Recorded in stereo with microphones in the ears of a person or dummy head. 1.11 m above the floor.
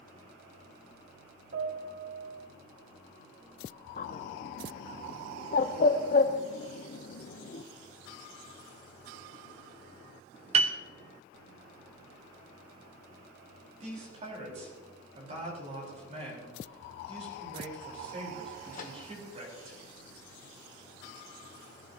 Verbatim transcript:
These pirates, a bad lot of men, used to wait for sailors to be shipwrecked.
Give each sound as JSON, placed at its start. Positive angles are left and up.
{"t": 1.5, "sound": "a piano", "side_deg": -80, "distance_m": 3.0}
{"t": 4.0, "sound": "a bird", "side_deg": 45, "distance_m": 0.7}
{"t": 10.5, "sound": "a piano", "side_deg": -30, "distance_m": 0.6}
{"t": 13.8, "sound": "a man speaking", "side_deg": -40, "distance_m": 4.0}
{"t": 18.7, "sound": "a microwave", "side_deg": 45, "distance_m": 0.8}